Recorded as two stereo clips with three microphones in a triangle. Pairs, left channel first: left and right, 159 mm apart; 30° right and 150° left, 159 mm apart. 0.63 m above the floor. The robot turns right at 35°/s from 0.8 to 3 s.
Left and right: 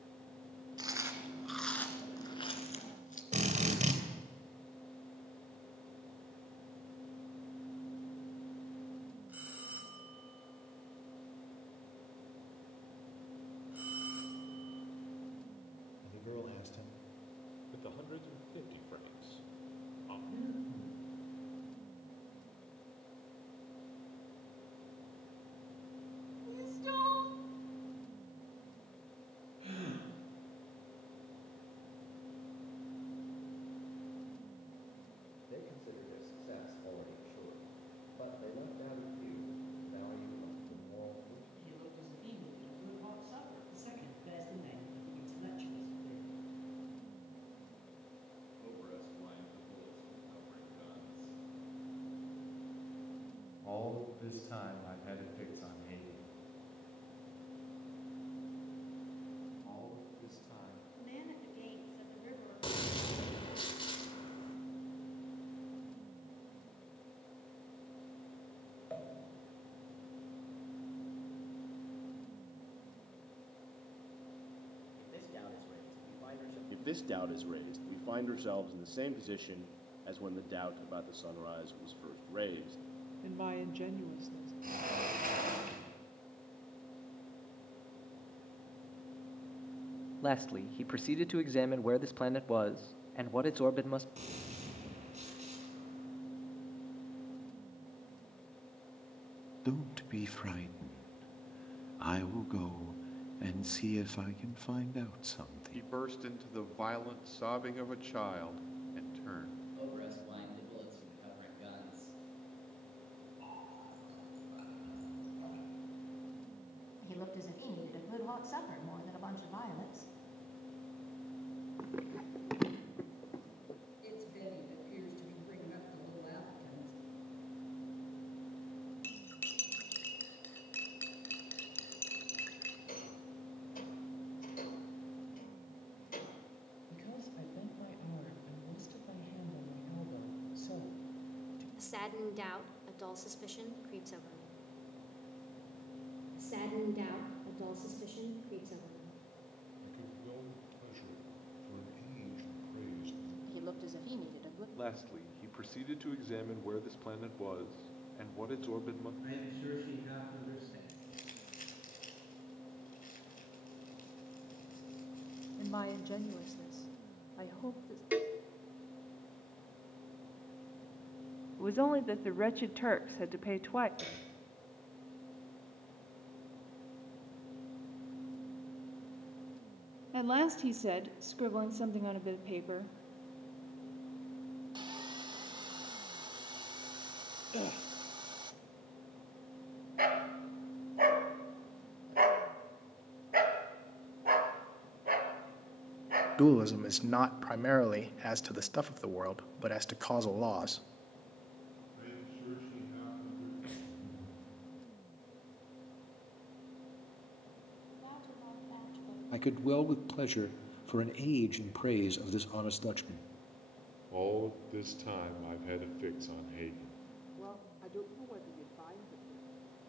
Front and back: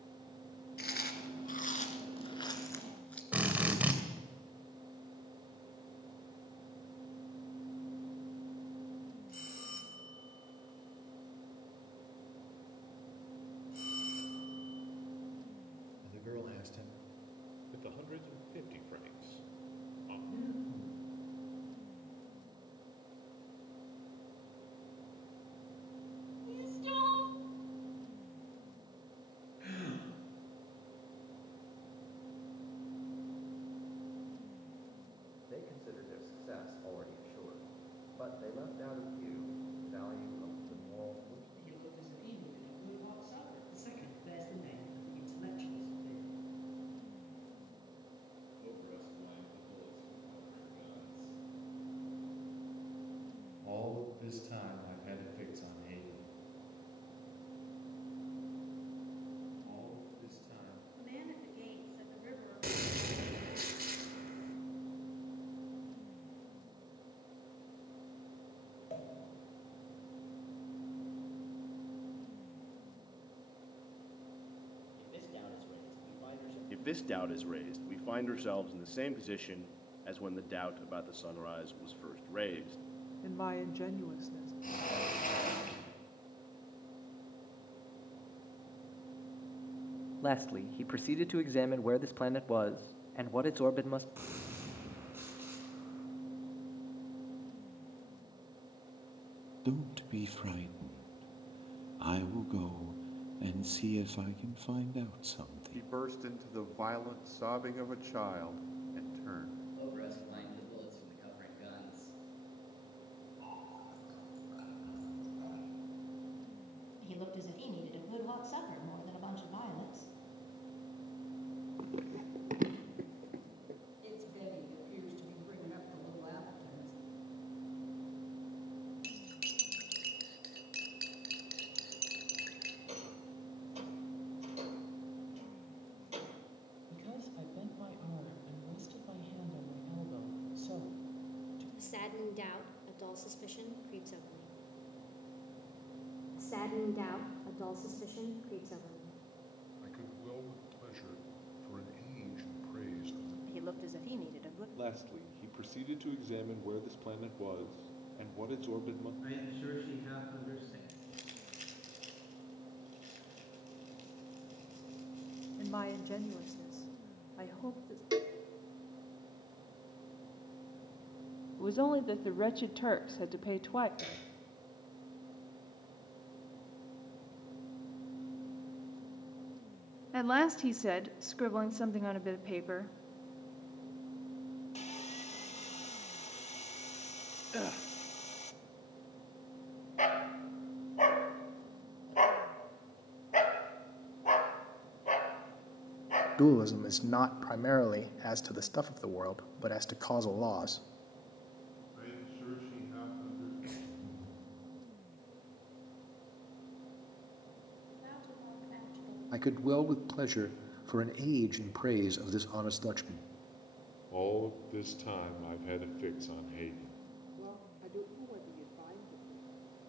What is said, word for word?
The girl asked him, "With the hundred and fifty francs." Ah. You stole. They considered their success already assured, but they left out of view the value of the moral food. It looked as if Eden did a good hot supper. The second bears the name of the intellectualist theory. Oberst blamed the bullets from the covering guns. All this time I've had a fix on Haiti. All this time. The man at the gate said the river... If this doubt is raised, we find ourselves in the same position as when the doubt about the sunrise was first raised. In my ingenuousness. Lastly, he proceeded to examine where this planet was, and what its orbit must be. Don't be frightened. I will go and see if I can find out something. He burst into the violent sobbing of a child and turned. Obrist blamed the bullets from the covering guns. He looked as if he needed a good hot supper more than a bunch of violets. It's Betty that appears to be bringing up the little Appletons. Because I bent my arm and rested my hand on my elbow, so... A saddening doubt, a dull suspicion creeps over me. A saddening doubt, a dull suspicion creeps over me. I could well with pleasure for an age in praise of the... He looked as if he needed a good... Lastly, he proceeded to examine where this planet was, and what its orbit must... I am sure she half understands. In my ingenuousness, I hope that... It was only that the wretched Turks had to pay twice. At last he said, scribbling something on a bit of paper. Ugh. Dualism is not primarily as to the stuff of the world, but as to causal laws. I am sure she half understands. I could well with pleasure for an age in praise of this honest Dutchman. All this time I've had a fix on Hagen. Well, I don't know whether you'd find it.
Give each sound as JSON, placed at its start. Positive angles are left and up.
{"t": 0.8, "sound": "chewing", "azimuth_deg": -25, "distance_m": 2.0}
{"t": 3.3, "sound": "a drill", "azimuth_deg": -130, "distance_m": 3.0}
{"t": 9.3, "sound": "a bell", "azimuth_deg": -10, "distance_m": 5.0}
{"t": 16.0, "sound": "a man speaking", "azimuth_deg": 130, "distance_m": 2.5}
{"t": 17.7, "sound": "a man speaking", "azimuth_deg": 140, "distance_m": 2.5}
{"t": 20.3, "sound": "breathing", "azimuth_deg": -55, "distance_m": 9.5}
{"t": 26.4, "sound": "crying", "azimuth_deg": -155, "distance_m": 1.3}
{"t": 29.6, "sound": "a gasp", "azimuth_deg": -40, "distance_m": 6.0}
{"t": 35.5, "sound": "a man speaking", "azimuth_deg": 60, "distance_m": 3.5}
{"t": 41.6, "sound": "a woman speaking", "azimuth_deg": -40, "distance_m": 6.5}
{"t": 43.7, "sound": "a man speaking", "azimuth_deg": -45, "distance_m": 6.0}
{"t": 48.6, "sound": "a man speaking", "azimuth_deg": 175, "distance_m": 7.5}
{"t": 53.6, "sound": "a man speaking", "azimuth_deg": 165, "distance_m": 4.0}
{"t": 59.6, "sound": "a man speaking", "azimuth_deg": 155, "distance_m": 5.5}
{"t": 61.0, "sound": "a woman speaking", "azimuth_deg": 125, "distance_m": 5.0}
{"t": 62.6, "sound": "a gunshot", "azimuth_deg": 145, "distance_m": 2.5}
{"t": 68.9, "sound": "a pop", "azimuth_deg": 10, "distance_m": 2.5}
{"t": 75.0, "sound": "a man speaking", "azimuth_deg": 15, "distance_m": 3.5}
{"t": 76.7, "sound": "a man speaking", "azimuth_deg": -105, "distance_m": 0.9}
{"t": 83.2, "sound": "a woman speaking", "azimuth_deg": -95, "distance_m": 1.0}
{"t": 84.6, "sound": "a sliding door", "azimuth_deg": -60, "distance_m": 5.0}
{"t": 90.2, "sound": "a man speaking", "azimuth_deg": 25, "distance_m": 0.6}
{"t": 94.2, "sound": "a gunshot", "azimuth_deg": -135, "distance_m": 5.0}
{"t": 99.7, "sound": "a man speaking", "azimuth_deg": 170, "distance_m": 0.7}
{"t": 105.7, "sound": "a man speaking", "azimuth_deg": 165, "distance_m": 1.1}
{"t": 109.8, "sound": "a man speaking", "azimuth_deg": -35, "distance_m": 7.5}
{"t": 113.4, "sound": "a running tap", "azimuth_deg": -145, "distance_m": 7.5}
{"t": 117.0, "sound": "a woman speaking", "azimuth_deg": 15, "distance_m": 4.5}
{"t": 121.8, "sound": "running footsteps", "azimuth_deg": -160, "distance_m": 1.4}
{"t": 124.0, "sound": "a woman speaking", "azimuth_deg": 100, "distance_m": 7.0}
{"t": 129.0, "sound": "cutlery clinking", "azimuth_deg": 165, "distance_m": 1.6}
{"t": 132.9, "sound": "a rattle", "azimuth_deg": 110, "distance_m": 3.0}
{"t": 136.9, "sound": "a woman speaking", "azimuth_deg": 100, "distance_m": 3.0}
{"t": 141.8, "sound": "a woman speaking", "azimuth_deg": 0, "distance_m": 2.0}
{"t": 146.3, "sound": "a woman speaking", "azimuth_deg": -100, "distance_m": 1.9}
{"t": 149.8, "sound": "a man speaking", "azimuth_deg": -125, "distance_m": 3.0}
{"t": 153.5, "sound": "a woman speaking", "azimuth_deg": -140, "distance_m": 1.3}
{"t": 154.8, "sound": "a man speaking", "azimuth_deg": 170, "distance_m": 1.4}
{"t": 159.2, "sound": "a man speaking", "azimuth_deg": -105, "distance_m": 7.0}
{"t": 160.9, "sound": "crumpling", "azimuth_deg": 115, "distance_m": 3.5}
{"t": 165.6, "sound": "a woman speaking", "azimuth_deg": 35, "distance_m": 1.2}
{"t": 168.1, "sound": "a cowbell", "azimuth_deg": -160, "distance_m": 1.1}
{"t": 171.6, "sound": "a woman speaking", "azimuth_deg": 15, "distance_m": 0.8}
{"t": 174.0, "sound": "a piano", "azimuth_deg": -40, "distance_m": 8.0}
{"t": 180.1, "sound": "a woman speaking", "azimuth_deg": -125, "distance_m": 0.9}
{"t": 184.8, "sound": "sawing", "azimuth_deg": -40, "distance_m": 0.9}
{"t": 187.5, "sound": "a gasp", "azimuth_deg": 60, "distance_m": 0.6}
{"t": 190.0, "sound": "a dog barking", "azimuth_deg": -70, "distance_m": 2.5}
{"t": 196.4, "sound": "a man speaking", "azimuth_deg": -5, "distance_m": 0.6}
{"t": 201.9, "sound": "a man speaking", "azimuth_deg": -100, "distance_m": 6.5}
{"t": 203.6, "sound": "breathing", "azimuth_deg": 170, "distance_m": 4.0}
{"t": 207.9, "sound": "a woman speaking", "azimuth_deg": 145, "distance_m": 4.5}
{"t": 209.3, "sound": "a man speaking", "azimuth_deg": 100, "distance_m": 0.9}
{"t": 214.1, "sound": "a man speaking", "azimuth_deg": -65, "distance_m": 1.5}
{"t": 217.4, "sound": "a woman speaking", "azimuth_deg": 175, "distance_m": 1.3}